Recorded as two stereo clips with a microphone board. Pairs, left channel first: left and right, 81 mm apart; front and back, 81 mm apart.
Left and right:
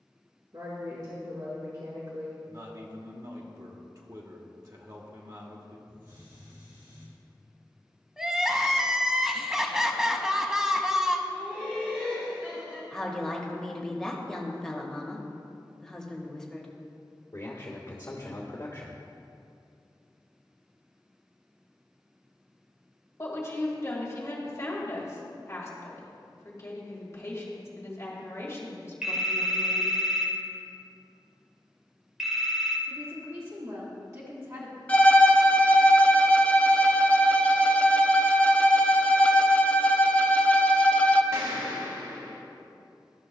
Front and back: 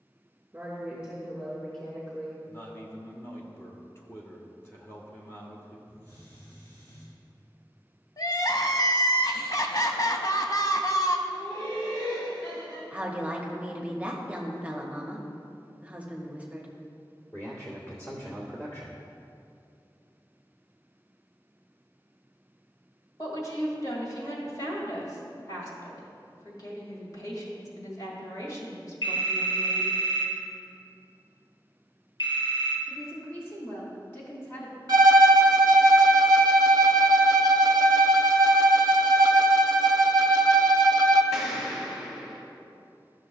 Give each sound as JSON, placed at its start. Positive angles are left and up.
{"t": 0.5, "sound": "a woman speaking", "azimuth_deg": -115, "distance_m": 1.4}
{"t": 2.5, "sound": "a man speaking", "azimuth_deg": -55, "distance_m": 1.3}
{"t": 5.9, "sound": "a hiss", "azimuth_deg": -55, "distance_m": 2.5}
{"t": 8.2, "sound": "crying", "azimuth_deg": -10, "distance_m": 0.6}
{"t": 11.3, "sound": "laughter", "azimuth_deg": -30, "distance_m": 2.5}
{"t": 12.9, "sound": "a woman speaking", "azimuth_deg": 155, "distance_m": 0.8}
{"t": 17.3, "sound": "a man speaking", "azimuth_deg": 40, "distance_m": 1.7}
{"t": 23.2, "sound": "a woman speaking", "azimuth_deg": 40, "distance_m": 2.0}
{"t": 29.0, "sound": "a phone ringing", "azimuth_deg": -5, "distance_m": 1.3}
{"t": 32.9, "sound": "a woman speaking", "azimuth_deg": -50, "distance_m": 1.4}
{"t": 34.9, "sound": "a violin", "azimuth_deg": 160, "distance_m": 0.5}
{"t": 41.3, "sound": "an explosion", "azimuth_deg": -95, "distance_m": 1.7}